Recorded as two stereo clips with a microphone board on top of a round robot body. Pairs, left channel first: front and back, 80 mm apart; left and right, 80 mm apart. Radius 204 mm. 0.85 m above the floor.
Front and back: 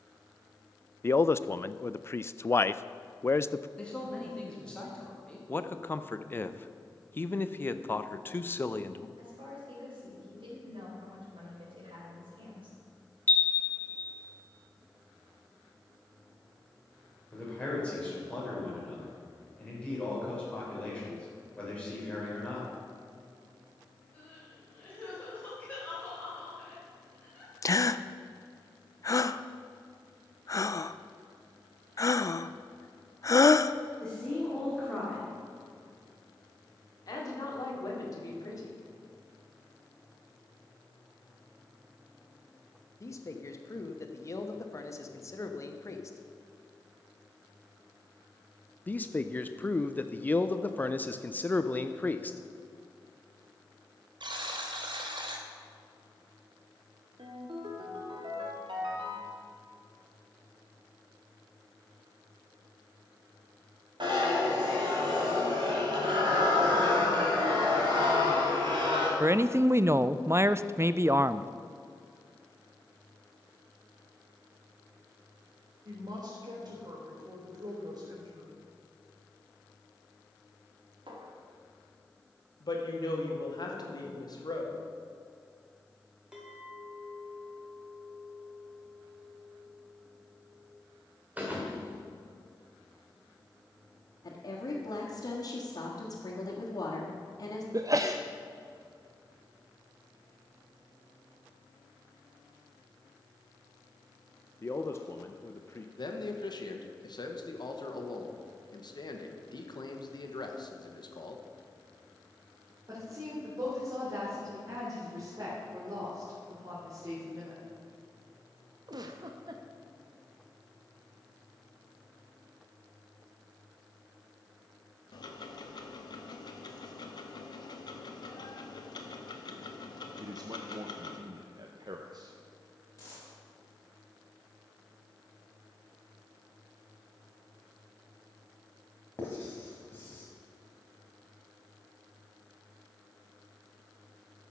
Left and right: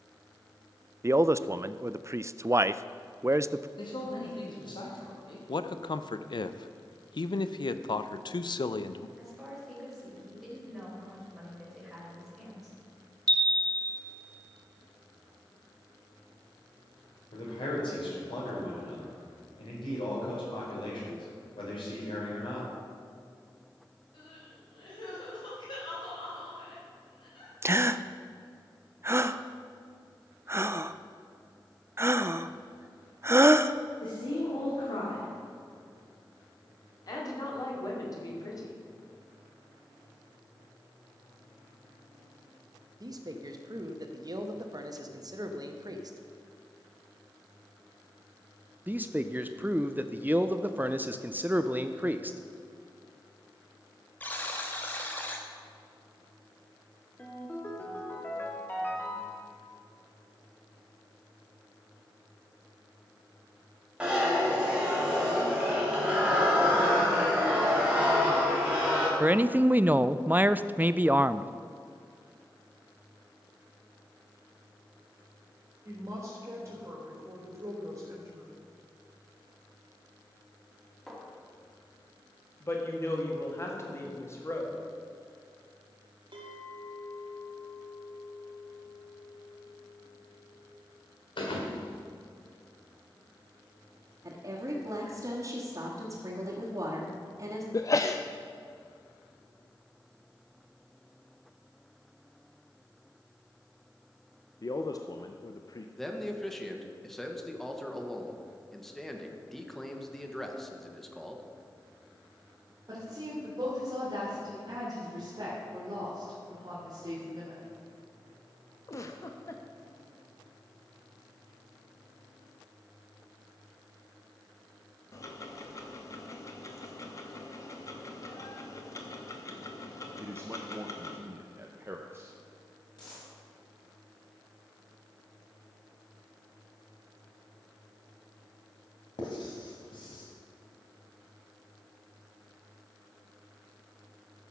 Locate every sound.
1.0 s a man speaking: 50° right, 0.5 m
3.8 s a man speaking: 75° left, 2 m
5.5 s a man speaking: 65° left, 0.6 m
9.2 s a woman speaking: straight behind, 4 m
13.3 s a chime: 65° right, 1.2 m
17.3 s a man speaking: 75° left, 4 m
24.1 s crying: 70° left, 3.5 m
27.6 s a gasp: 40° right, 0.6 m
34.0 s a woman speaking: 80° left, 2.5 m
37.1 s a woman speaking: 45° left, 2.5 m
43.0 s a man speaking: 50° right, 1.1 m
48.9 s a man speaking: 45° right, 0.8 m
54.2 s a buzzer: 160° left, 1.1 m
57.2 s a ringtone: 160° left, 1.1 m
64.0 s a zipper: 170° right, 3 m
69.2 s a man speaking: 145° right, 0.5 m
75.8 s a woman speaking: 145° right, 4 m
81.1 s a clink: 175° left, 1.7 m
82.6 s a woman speaking: 35° left, 2 m
86.3 s a clink: 100° right, 2 m
91.4 s a thud: 110° left, 1.8 m
94.2 s a woman speaking: 45° right, 1.6 m
97.7 s a sneeze: 135° left, 0.5 m
104.6 s a man speaking: 55° left, 0.8 m
106.0 s a man speaking: 5° left, 1.6 m
112.9 s a woman speaking: 135° right, 2.5 m
118.9 s a giggle: 145° left, 0.7 m
125.1 s ticking: 35° left, 0.9 m
130.2 s a man speaking: 150° right, 0.8 m
133.0 s a dropped coin: 50° left, 4.5 m
139.2 s writing: 65° left, 1.6 m